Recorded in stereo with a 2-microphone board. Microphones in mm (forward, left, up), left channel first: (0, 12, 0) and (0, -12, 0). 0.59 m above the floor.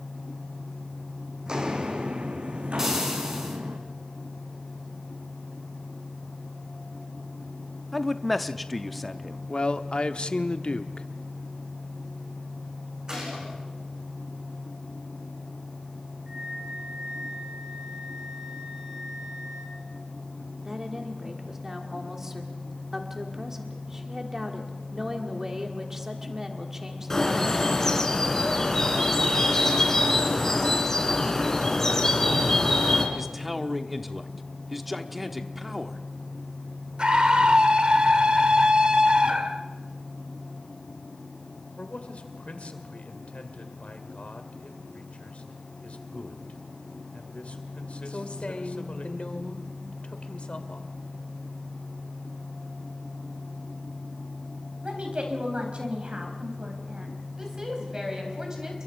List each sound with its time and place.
1.5 s footsteps: 30° right (ahead or behind), 1.2 m; by 3.8 s 70° right (ahead or behind), 2.5 m
2.8 s frying: 20° right (ahead or behind), 5 m
7.9 s a man speaking: centre (ahead or behind), 0.6 m
9.5 s a man speaking: 45° left (ahead or behind), 1.0 m
13.1 s a gunshot: 30° right (ahead or behind), 8.5 m
16.3 s a flute: 55° right (ahead or behind), 6 m
20.6 s a woman speaking: 20° right (ahead or behind), 1.7 m
27.1 s a bird: 25° left (ahead or behind), 3 m
33.1 s a man speaking: 5° right (ahead or behind), 1.2 m
37.0 s a scream: 45° right (ahead or behind), 1.9 m
41.8 s a man speaking: 65° left (ahead or behind), 2.5 m
48.0 s a woman speaking: 60° left (ahead or behind), 2 m
54.8 s a woman speaking: 55° right (ahead or behind), 3.5 m
57.4 s a woman speaking: 25° right (ahead or behind), 4 m